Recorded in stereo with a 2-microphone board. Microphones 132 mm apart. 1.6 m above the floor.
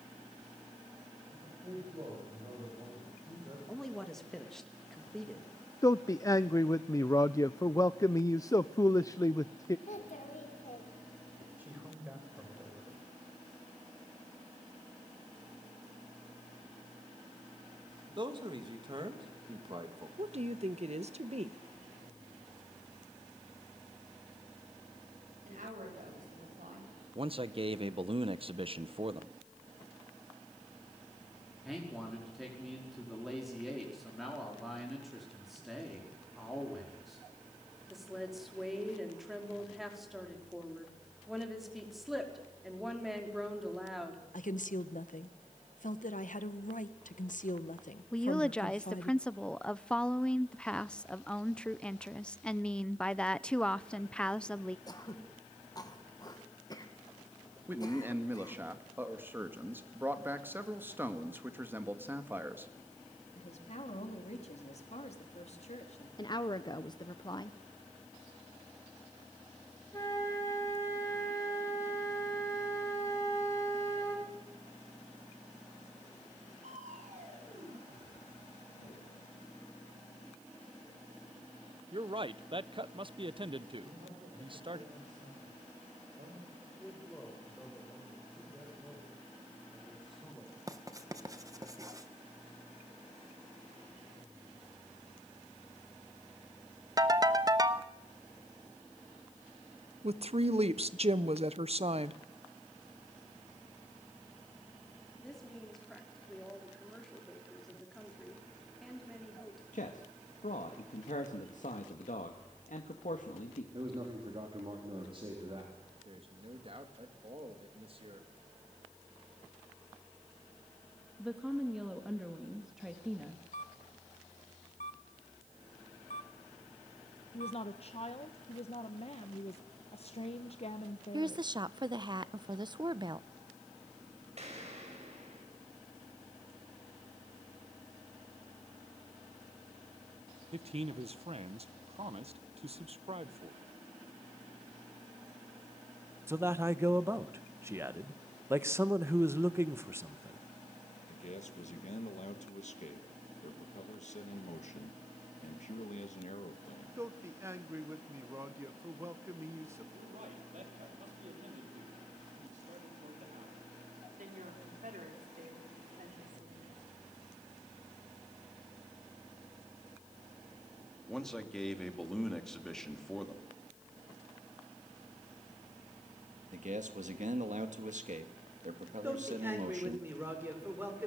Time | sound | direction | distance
1.3 | a man speaking | 40° right (ahead or behind) | 8 m
3.7 | a man speaking | 5° left (ahead or behind) | 3 m
5.8 | a man speaking | 25° left (ahead or behind) | 0.5 m
9.9 | a child speaking | 70° left (ahead or behind) | 4 m
11.6 | a man speaking | 15° right (ahead or behind) | 6.5 m
18.2 | a man speaking | 35° right (ahead or behind) | 3 m
20.2 | a woman speaking | 55° right (ahead or behind) | 1.1 m
25.4 | a woman speaking | 75° right (ahead or behind) | 9 m
27.1 | a man speaking | 45° right (ahead or behind) | 0.9 m
31.6 | a man speaking | centre (ahead or behind) | 5 m
37.9 | a woman speaking | centre (ahead or behind) | 5 m
44.3 | a woman speaking | 75° left (ahead or behind) | 1.4 m
48.1 | a woman speaking | 5° left (ahead or behind) | 0.5 m
54.9 | throat clearing | 30° left (ahead or behind) | 2 m
57.7 | a man speaking | 15° right (ahead or behind) | 2 m
63.4 | a woman speaking | 55° left (ahead or behind) | 4 m
66.2 | a woman speaking | 35° left (ahead or behind) | 0.9 m
69.9 | a flute | 25° left (ahead or behind) | 5.5 m
76.6 | crushing | 70° right (ahead or behind) | 6 m
81.9 | a man speaking | 40° right (ahead or behind) | 0.8 m
83.8 | a man speaking | 75° right (ahead or behind) | 7 m
86.5 | a man speaking | centre (ahead or behind) | 8 m
90.7 | writing | 25° right (ahead or behind) | 1.7 m
97.0 | a ringtone | 30° right (ahead or behind) | 1.1 m
100.0 | a woman speaking | 50° right (ahead or behind) | 1.0 m
105.2 | a woman speaking | centre (ahead or behind) | 3 m
109.7 | a man speaking | 70° left (ahead or behind) | 2 m
113.7 | a man speaking | 40° right (ahead or behind) | 4 m
116.0 | a man speaking | 45° right (ahead or behind) | 3.5 m
121.2 | a woman speaking | 5° right (ahead or behind) | 2 m
123.5 | a camera shutter | 80° left | 1.5 m
127.3 | a woman speaking | 50° left (ahead or behind) | 1.0 m
131.1 | a woman speaking | 35° right (ahead or behind) | 0.6 m
134.4 | an explosion | 55° right (ahead or behind) | 6.5 m
140.5 | a man speaking | 50° right (ahead or behind) | 1.0 m
146.3 | a man speaking | 20° right (ahead or behind) | 1.0 m
151.1 | a man speaking | 65° left (ahead or behind) | 2.5 m
157.0 | a man speaking | 20° right (ahead or behind) | 1.6 m
159.9 | a man speaking | 65° right (ahead or behind) | 4 m
164.2 | a woman speaking | 75° right (ahead or behind) | 4.5 m
171.1 | a man speaking | 5° left (ahead or behind) | 2.5 m
176.5 | a man speaking | 70° right (ahead or behind) | 2 m
179.0 | a man speaking | 15° right (ahead or behind) | 5 m